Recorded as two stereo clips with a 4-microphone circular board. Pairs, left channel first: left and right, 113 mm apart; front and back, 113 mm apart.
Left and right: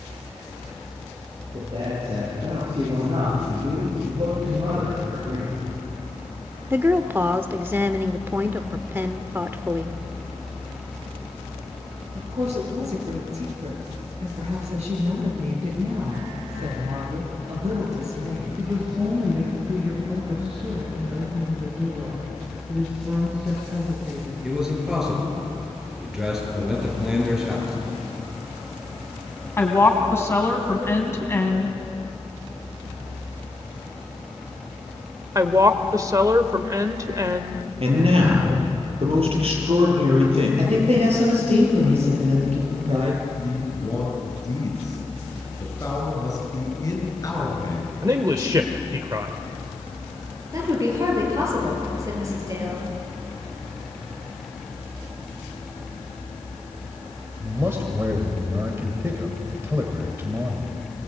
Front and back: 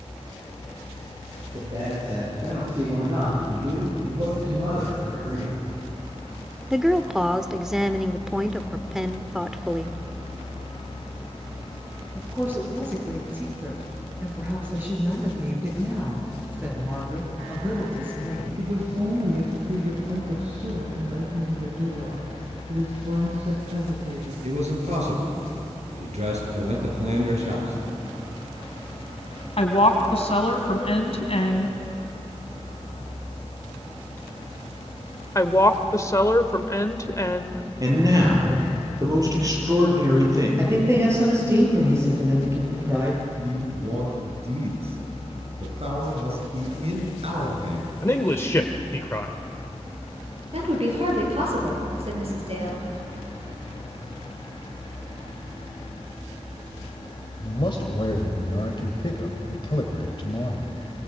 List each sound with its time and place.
1.5 s a man speaking: 130° right, 9.5 m
6.7 s a woman speaking: 105° right, 0.9 m
12.1 s a woman speaking: 105° right, 6 m
18.6 s a woman speaking: 160° right, 5 m
24.4 s a man speaking: 175° right, 8 m
29.6 s a woman speaking: 25° left, 3 m
35.4 s a woman speaking: 45° right, 1.6 m
37.8 s a man speaking: 125° right, 8 m
40.6 s a man speaking: 115° right, 8.5 m
43.4 s a man speaking: 150° left, 7 m
48.0 s a man speaking: 55° right, 1.2 m
50.5 s a woman speaking: 150° right, 7.5 m
57.4 s a man speaking: 25° right, 2.5 m